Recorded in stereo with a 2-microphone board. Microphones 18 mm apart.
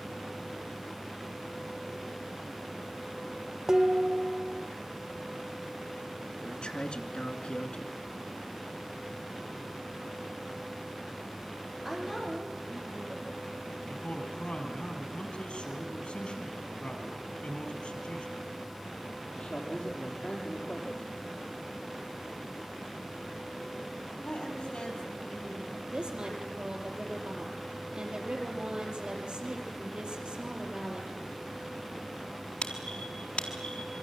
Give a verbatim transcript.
Tragic dog killed you. I know. Before the crime, Hunter saw the essentially crime in order to suggest. So is it my time in public? I understand this might control the river bottom, and the river winds like a snake in this smaller valley.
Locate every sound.
3.7 s dishes clattering: 30° right (ahead or behind), 0.7 m
6.4 s a man speaking: 60° left (ahead or behind), 2 m
11.8 s a woman speaking: 10° right (ahead or behind), 9 m
13.9 s a man speaking: 70° left (ahead or behind), 6 m
19.4 s a man speaking: 55° left (ahead or behind), 5.5 m
24.2 s a woman speaking: 65° left (ahead or behind), 8 m
25.9 s a woman speaking: 65° right (ahead or behind), 5.5 m
32.6 s a squeak: 65° left (ahead or behind), 4 m